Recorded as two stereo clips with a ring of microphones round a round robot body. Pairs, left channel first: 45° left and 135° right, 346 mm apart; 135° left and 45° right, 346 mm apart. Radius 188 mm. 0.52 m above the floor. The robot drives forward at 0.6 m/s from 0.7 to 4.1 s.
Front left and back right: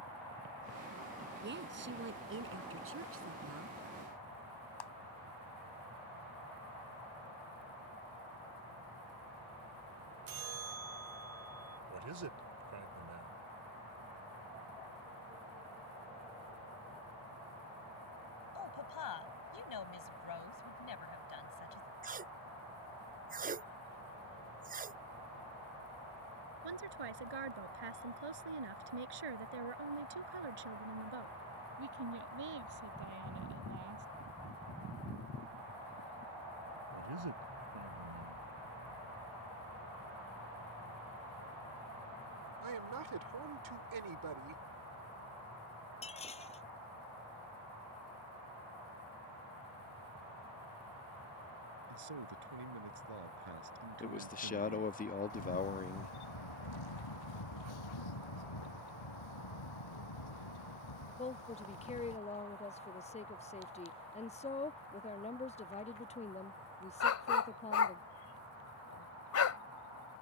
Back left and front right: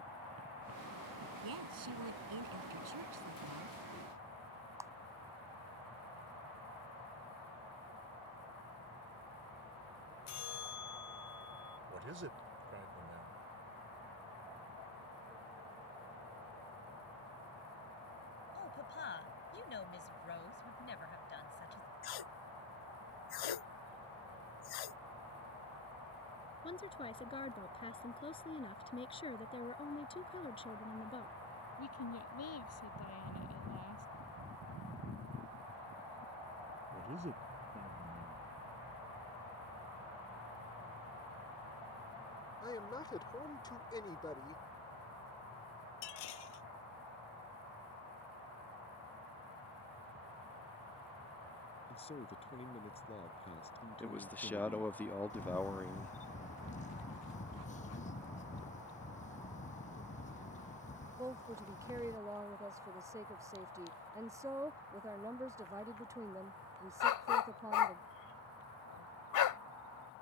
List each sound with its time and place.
1.4 s a woman speaking: 75° right; by 3.8 s 85° right
4.8 s a clap: 35° left
10.3 s a bell: 175° left
11.9 s a man speaking: 100° right
18.6 s a woman speaking: 75° left
22.0 s tape being pulled: 155° left
26.6 s a woman speaking: 150° right
31.8 s a woman speaking: 175° right
36.9 s a man speaking: 115° right
42.6 s a man speaking: 145° right
46.0 s dishes clattering: 120° left
51.9 s a man speaking: 150° right
54.0 s a man speaking: 55° left
55.3 s a camera shutter: 65° left
61.2 s a woman speaking: 20° left
67.0 s a dog barking: 95° left